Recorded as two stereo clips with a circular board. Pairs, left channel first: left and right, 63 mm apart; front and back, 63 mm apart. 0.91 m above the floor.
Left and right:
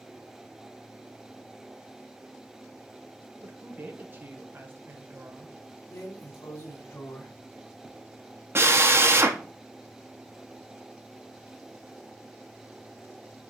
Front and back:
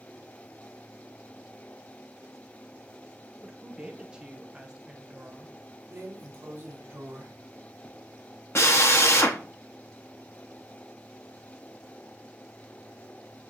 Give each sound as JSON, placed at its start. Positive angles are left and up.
{"t": 3.4, "sound": "a woman speaking", "azimuth_deg": -115, "distance_m": 0.7}
{"t": 5.9, "sound": "a drawer", "azimuth_deg": 130, "distance_m": 1.0}
{"t": 8.6, "sound": "a drill", "azimuth_deg": -45, "distance_m": 0.6}